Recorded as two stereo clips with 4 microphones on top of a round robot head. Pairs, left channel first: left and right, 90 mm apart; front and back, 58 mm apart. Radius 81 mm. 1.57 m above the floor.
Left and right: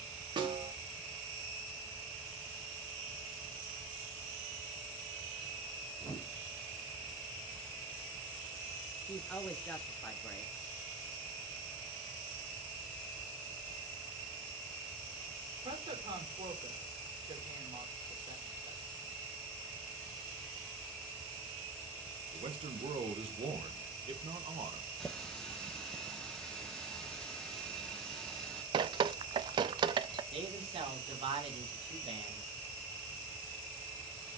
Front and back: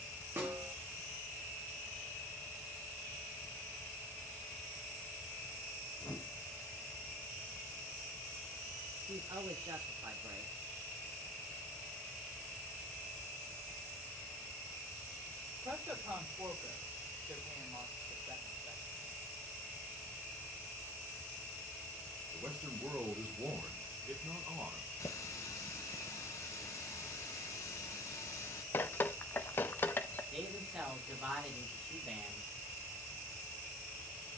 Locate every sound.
0.4 s a snare drum: 125° right, 2.5 m
6.0 s a whoosh: 25° left, 3 m
9.1 s a woman speaking: 170° left, 0.9 m
15.6 s a woman speaking: 120° right, 5 m
22.3 s a man speaking: 105° right, 1.6 m
25.0 s a running tap: 5° left, 0.8 m
28.7 s dripping: 55° right, 0.6 m
30.3 s a man speaking: 100° right, 3 m